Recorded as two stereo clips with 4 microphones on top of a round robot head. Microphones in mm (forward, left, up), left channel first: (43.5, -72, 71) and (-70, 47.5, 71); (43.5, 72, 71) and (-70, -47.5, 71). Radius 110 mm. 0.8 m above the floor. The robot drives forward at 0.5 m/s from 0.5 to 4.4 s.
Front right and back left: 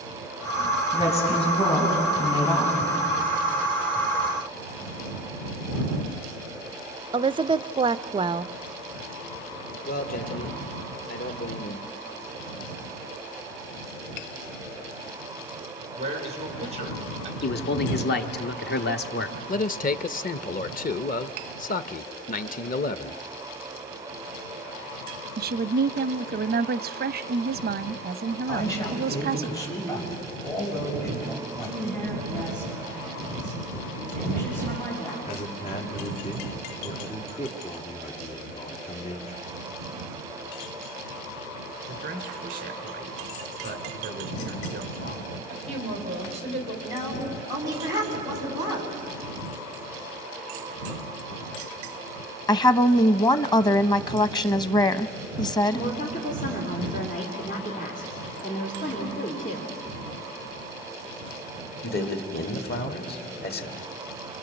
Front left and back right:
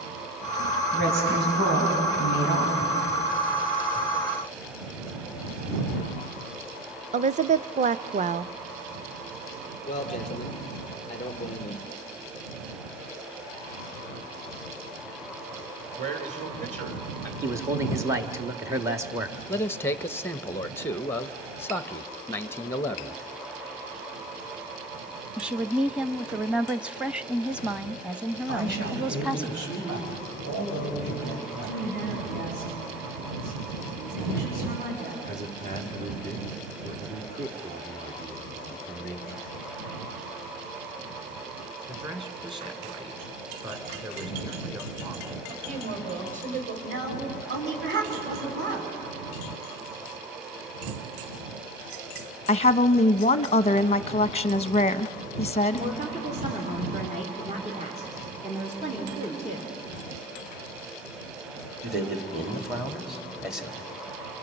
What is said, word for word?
Redskins were made up. Elizabeth Blackwell. Well, gentlemen, I don't blame you. Where is your pitcher? He was holding his light to look at her last work. Let us take a sample or two of Saki, nineteen eleven. She would meet him with the remembrance fresh in his mind, as in her own, of those passages. As a plan, every gift or every good golden idea can make. The dress was set right, but there was one still off. Now, only perhaps it wasn't love. I have only one other in my collection as rare, he said. A more comfortable summer home for a night could not be asked, and there was plenty of food, too. They live in the flowers? I said.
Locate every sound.
0.9 s a woman speaking: 100° right, 7.5 m; by 2.8 s 105° right, 8 m
7.1 s a woman speaking: 170° right, 0.5 m
9.8 s a man speaking: 10° right, 2 m
16.0 s a man speaking: 175° right, 3 m
17.4 s a man speaking: 60° right, 1.4 m
19.5 s a man speaking: 30° right, 0.6 m
25.4 s a woman speaking: 145° left, 0.7 m
28.5 s a man speaking: 115° right, 6.5 m
31.6 s a woman speaking: 125° right, 6 m
35.2 s a man speaking: 95° right, 2.5 m
41.9 s a man speaking: 165° left, 3 m
45.5 s a woman speaking: 175° right, 4 m
46.8 s a woman speaking: 155° right, 6 m
52.5 s a woman speaking: 10° left, 0.7 m
55.7 s a woman speaking: 85° right, 3 m
61.8 s a man speaking: 45° right, 2 m